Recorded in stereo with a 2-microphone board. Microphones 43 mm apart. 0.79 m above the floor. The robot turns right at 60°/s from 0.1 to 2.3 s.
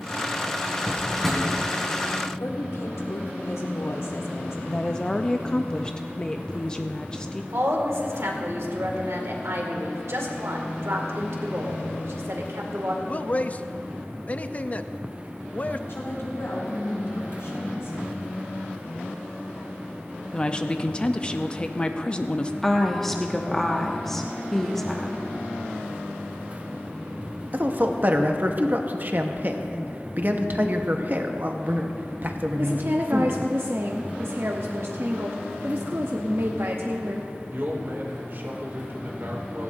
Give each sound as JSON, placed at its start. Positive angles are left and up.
{"t": 0.9, "sound": "a drawer", "side_deg": -20, "distance_m": 2.5}
{"t": 2.4, "sound": "a woman speaking", "side_deg": 75, "distance_m": 1.7}
{"t": 4.7, "sound": "a woman speaking", "side_deg": 15, "distance_m": 0.5}
{"t": 7.5, "sound": "a woman speaking", "side_deg": -80, "distance_m": 2.0}
{"t": 13.1, "sound": "a man speaking", "side_deg": 30, "distance_m": 0.5}
{"t": 15.9, "sound": "a woman speaking", "side_deg": 70, "distance_m": 4.5}
{"t": 20.3, "sound": "a woman speaking", "side_deg": 25, "distance_m": 0.6}
{"t": 22.6, "sound": "a woman speaking", "side_deg": 5, "distance_m": 1.4}
{"t": 27.5, "sound": "a man speaking", "side_deg": -45, "distance_m": 0.9}
{"t": 32.6, "sound": "a woman speaking", "side_deg": -65, "distance_m": 0.8}
{"t": 37.5, "sound": "a man speaking", "side_deg": -50, "distance_m": 2.5}